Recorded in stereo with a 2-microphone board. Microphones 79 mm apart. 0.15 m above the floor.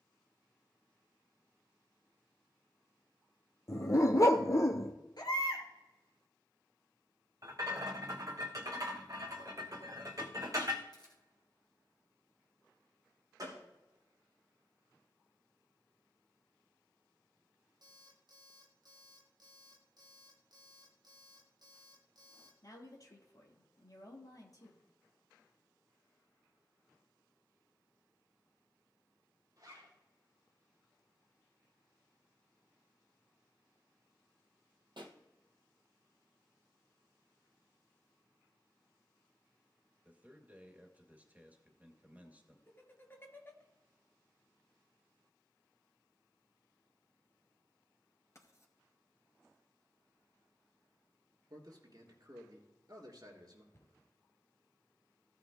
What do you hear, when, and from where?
3.7 s a dog barking: 45° left (ahead or behind), 1.2 m
5.2 s a baby crying: 60° left (ahead or behind), 2.5 m
7.4 s a rattle: 45° right (ahead or behind), 1.9 m
10.9 s a camera shutter: 60° left (ahead or behind), 2.5 m
13.4 s a gunshot: 50° right (ahead or behind), 4 m
17.8 s an alarm clock: 60° right (ahead or behind), 2.5 m
22.6 s a woman speaking: 50° left (ahead or behind), 3.5 m
29.6 s a zipper: 45° right (ahead or behind), 5.5 m
35.0 s a pop: 75° right (ahead or behind), 1.5 m
40.0 s a man speaking: 20° right (ahead or behind), 2.5 m
42.7 s laughter: 30° left (ahead or behind), 2.5 m
48.4 s writing: 40° left (ahead or behind), 2 m
51.5 s a man speaking: 50° right (ahead or behind), 3 m
53.7 s a cupboard door: 35° left (ahead or behind), 3.5 m